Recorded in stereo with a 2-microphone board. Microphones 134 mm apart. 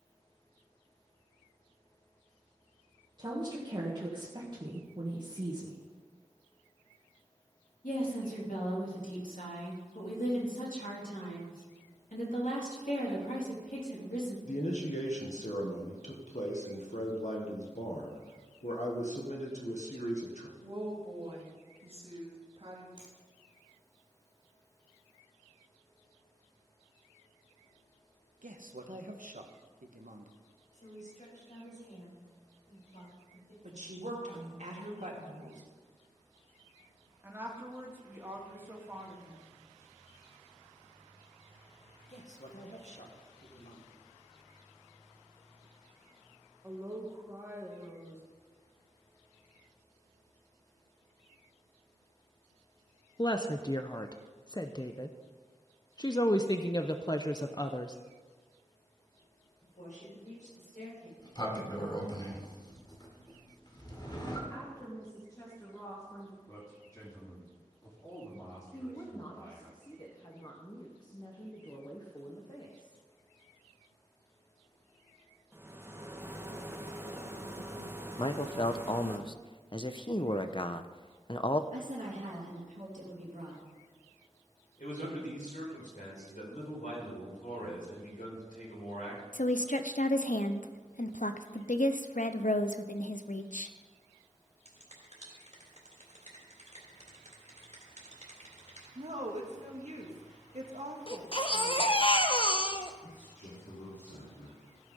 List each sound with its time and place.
3.2 s a woman speaking: 35° right (ahead or behind), 1.6 m
7.8 s a woman speaking: 80° left, 3 m
14.4 s a man speaking: 65° left (ahead or behind), 1.6 m
20.6 s a woman speaking: 45° right (ahead or behind), 3 m
23.0 s a finger snap: 40° left (ahead or behind), 5.5 m
28.4 s a man speaking: 75° right (ahead or behind), 1.2 m
30.7 s a woman speaking: 70° left (ahead or behind), 5.5 m
33.6 s a woman speaking: 60° right (ahead or behind), 2.5 m
37.2 s a woman speaking: 15° right (ahead or behind), 2 m
42.1 s a man speaking: 60° left (ahead or behind), 1.8 m
46.6 s a woman speaking: 20° right (ahead or behind), 2 m
53.2 s a woman speaking: 30° left (ahead or behind), 0.5 m
59.6 s a woman speaking: 70° left (ahead or behind), 6.5 m
61.2 s a sliding door: 30° left (ahead or behind), 1.7 m
64.5 s a woman speaking: 25° left (ahead or behind), 2.0 m
66.5 s a man speaking: 25° left (ahead or behind), 3 m
68.7 s a woman speaking: 30° left (ahead or behind), 1.2 m
75.5 s a rattle: 15° right (ahead or behind), 1.0 m
78.2 s a man speaking: 40° left (ahead or behind), 0.6 m
81.7 s a woman speaking: 70° right (ahead or behind), 2.5 m
84.8 s a man speaking: 85° left, 5 m
89.3 s a woman speaking: 70° left (ahead or behind), 0.7 m
94.7 s a finger snap: 60° right (ahead or behind), 3 m
99.0 s a woman speaking: 60° right (ahead or behind), 1.8 m
101.1 s a baby crying: 40° left (ahead or behind), 0.7 m
103.0 s a man speaking: 65° left (ahead or behind), 4 m